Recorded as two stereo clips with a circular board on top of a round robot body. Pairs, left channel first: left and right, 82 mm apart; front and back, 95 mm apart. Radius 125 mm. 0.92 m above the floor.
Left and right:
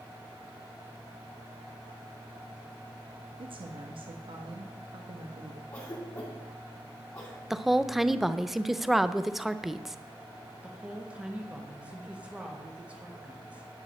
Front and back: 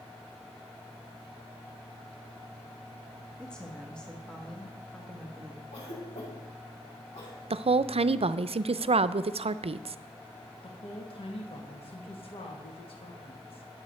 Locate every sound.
3.4 s a woman speaking: 80° right, 1.6 m
5.7 s a cough: 30° left, 7 m
7.5 s a woman speaking: 175° right, 0.6 m
10.6 s a woman speaking: 15° right, 1.9 m